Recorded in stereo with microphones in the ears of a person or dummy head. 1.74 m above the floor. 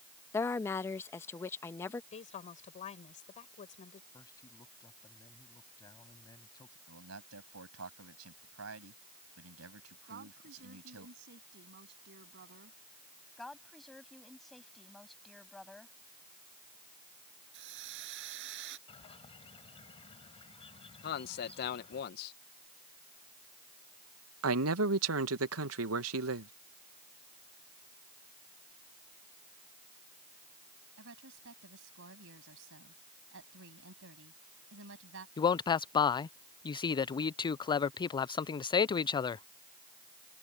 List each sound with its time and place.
0.3 s a woman speaking: 10° left (ahead or behind)
2.1 s a woman speaking: 40° left (ahead or behind)
4.1 s a man speaking: 25° left (ahead or behind)
6.9 s a man speaking: 90° right
10.1 s a woman speaking: 55° right (ahead or behind)
13.4 s a woman speaking: 5° left (ahead or behind)
17.5 s a hiss: 60° right (ahead or behind)
18.9 s a bird: 35° left (ahead or behind)
21.0 s a man speaking: 55° left (ahead or behind)
24.4 s a man speaking: 80° right
31.0 s a woman speaking: 75° right (ahead or behind)
35.4 s a man speaking: 30° left (ahead or behind)